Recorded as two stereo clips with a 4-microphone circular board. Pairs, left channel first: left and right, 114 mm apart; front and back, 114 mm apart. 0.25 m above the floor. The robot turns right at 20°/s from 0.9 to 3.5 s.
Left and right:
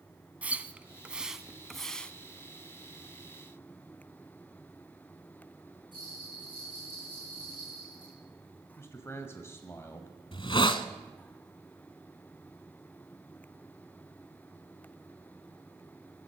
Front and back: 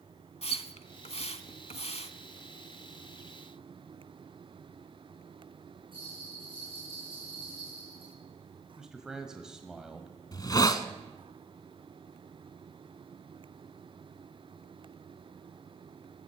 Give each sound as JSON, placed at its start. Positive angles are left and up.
{"t": 0.4, "sound": "a splash", "azimuth_deg": -15, "distance_m": 0.7}
{"t": 5.9, "sound": "a bell", "azimuth_deg": -135, "distance_m": 7.0}
{"t": 8.8, "sound": "a man speaking", "azimuth_deg": 105, "distance_m": 1.5}
{"t": 10.3, "sound": "a hiss", "azimuth_deg": 50, "distance_m": 0.9}